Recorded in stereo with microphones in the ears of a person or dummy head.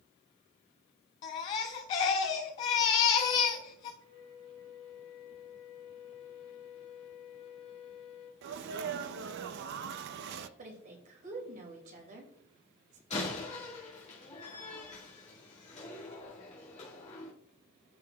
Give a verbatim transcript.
But if they could know each other,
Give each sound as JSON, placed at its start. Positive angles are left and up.
{"t": 1.2, "sound": "a baby crying", "side_deg": 20, "distance_m": 0.7}
{"t": 4.0, "sound": "a flute", "side_deg": 35, "distance_m": 1.5}
{"t": 8.4, "sound": "a sneeze", "side_deg": -60, "distance_m": 0.6}
{"t": 10.6, "sound": "a woman speaking", "side_deg": -40, "distance_m": 2.0}
{"t": 13.1, "sound": "a door slam", "side_deg": 45, "distance_m": 2.0}